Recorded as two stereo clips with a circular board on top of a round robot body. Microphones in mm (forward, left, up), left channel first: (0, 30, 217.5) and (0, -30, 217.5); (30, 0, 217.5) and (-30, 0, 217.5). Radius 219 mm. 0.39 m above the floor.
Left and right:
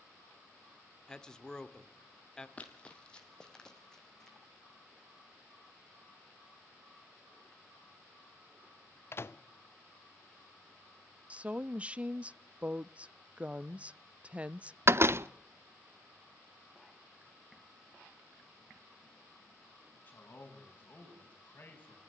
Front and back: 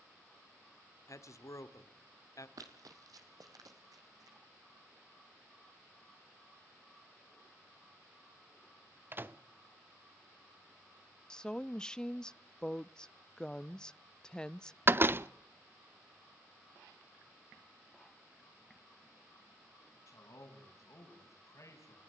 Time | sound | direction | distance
1.1 | a man speaking | 15° left | 2 m
2.6 | running footsteps | 155° left | 1.3 m
9.1 | a microwave | 130° left | 0.9 m
11.3 | a woman speaking | 60° right | 0.8 m
14.9 | a door slam | 130° right | 0.7 m
20.1 | a man speaking | 35° left | 4 m